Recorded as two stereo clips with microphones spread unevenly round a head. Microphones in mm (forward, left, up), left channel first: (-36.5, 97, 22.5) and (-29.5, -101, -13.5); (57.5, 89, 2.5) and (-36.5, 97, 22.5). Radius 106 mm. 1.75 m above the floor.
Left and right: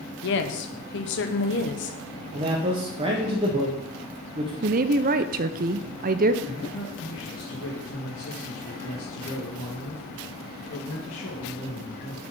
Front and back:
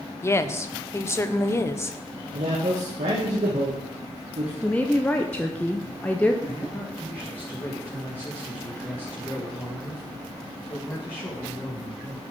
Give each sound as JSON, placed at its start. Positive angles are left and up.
{"t": 0.2, "sound": "a woman speaking", "azimuth_deg": 60, "distance_m": 1.0}
{"t": 2.3, "sound": "a man speaking", "azimuth_deg": -150, "distance_m": 1.8}
{"t": 4.6, "sound": "a woman speaking", "azimuth_deg": -90, "distance_m": 0.6}
{"t": 6.4, "sound": "a man speaking", "azimuth_deg": 70, "distance_m": 2.0}